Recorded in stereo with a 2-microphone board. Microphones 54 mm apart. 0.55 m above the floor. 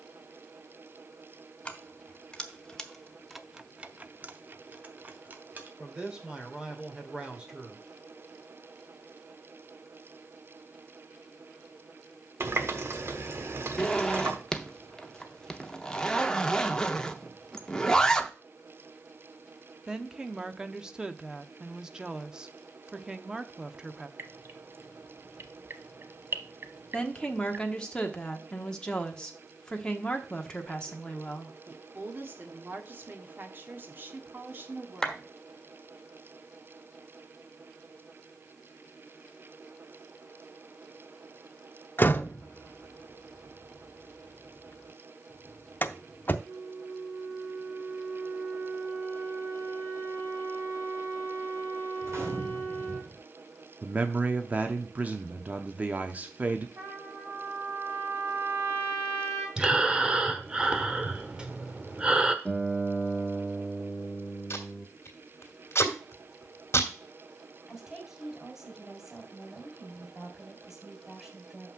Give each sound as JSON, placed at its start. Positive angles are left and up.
{"t": 1.6, "sound": "keys jangling", "side_deg": 20, "distance_m": 1.3}
{"t": 5.8, "sound": "a man speaking", "side_deg": -20, "distance_m": 2.0}
{"t": 12.4, "sound": "a running tap", "side_deg": -50, "distance_m": 1.0}
{"t": 13.8, "sound": "a zipper", "side_deg": 15, "distance_m": 0.6}
{"t": 19.9, "sound": "a woman speaking", "side_deg": -15, "distance_m": 0.6}
{"t": 24.2, "sound": "dripping", "side_deg": -45, "distance_m": 0.8}
{"t": 26.9, "sound": "a woman speaking", "side_deg": 15, "distance_m": 1.1}
{"t": 31.7, "sound": "a woman speaking", "side_deg": -40, "distance_m": 1.3}
{"t": 35.0, "sound": "a clap", "side_deg": 10, "distance_m": 1.4}
{"t": 42.0, "sound": "a door slam", "side_deg": 40, "distance_m": 0.6}
{"t": 46.5, "sound": "a flute", "side_deg": -55, "distance_m": 4.0}
{"t": 52.0, "sound": "a gunshot", "side_deg": -60, "distance_m": 2.5}
{"t": 53.8, "sound": "a man speaking", "side_deg": -30, "distance_m": 0.7}
{"t": 56.8, "sound": "a trumpet", "side_deg": -60, "distance_m": 3.0}
{"t": 59.6, "sound": "breathing", "side_deg": -15, "distance_m": 1.0}
{"t": 62.5, "sound": "a guitar", "side_deg": 0, "distance_m": 1.4}
{"t": 64.5, "sound": "tape being pulled", "side_deg": 55, "distance_m": 2.0}
{"t": 67.7, "sound": "a woman speaking", "side_deg": -10, "distance_m": 3.0}